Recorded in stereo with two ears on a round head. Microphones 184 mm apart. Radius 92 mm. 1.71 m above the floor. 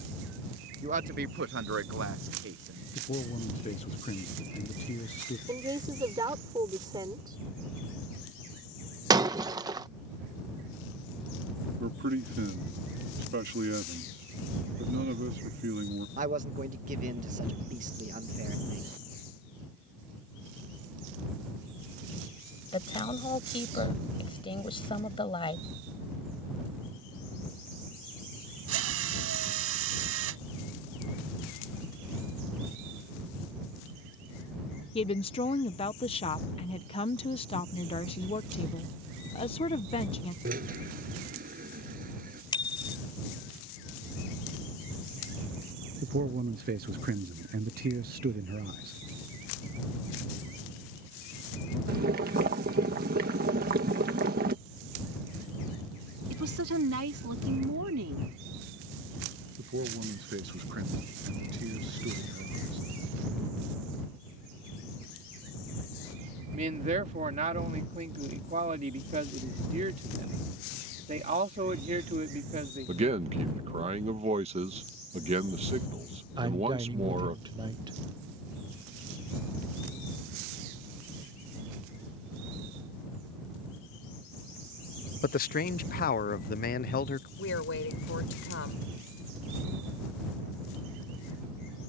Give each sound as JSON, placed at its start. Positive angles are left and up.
{"t": 0.8, "sound": "a man speaking", "side_deg": -30}
{"t": 3.0, "sound": "a man speaking", "side_deg": 30}
{"t": 5.5, "sound": "a woman speaking", "side_deg": -20}
{"t": 9.1, "sound": "breaking glass", "side_deg": -20}
{"t": 11.8, "sound": "a man speaking", "side_deg": -60}
{"t": 16.2, "sound": "a man speaking", "side_deg": -40}
{"t": 22.7, "sound": "a woman speaking", "side_deg": 25}
{"t": 28.7, "sound": "a drill", "side_deg": -80}
{"t": 35.0, "sound": "a woman speaking", "side_deg": 25}
{"t": 40.5, "sound": "a drill", "side_deg": -45}
{"t": 42.5, "sound": "a bicycle bell", "side_deg": 25}
{"t": 46.0, "sound": "a man speaking", "side_deg": -45}
{"t": 51.9, "sound": "boiling", "side_deg": -50}
{"t": 56.3, "sound": "a woman speaking", "side_deg": -85}
{"t": 59.6, "sound": "a man speaking", "side_deg": -55}
{"t": 66.5, "sound": "a man speaking", "side_deg": -35}
{"t": 72.9, "sound": "a man speaking", "side_deg": -30}
{"t": 76.4, "sound": "a man speaking", "side_deg": -20}
{"t": 85.2, "sound": "a man speaking", "side_deg": 45}
{"t": 87.4, "sound": "a woman speaking", "side_deg": 65}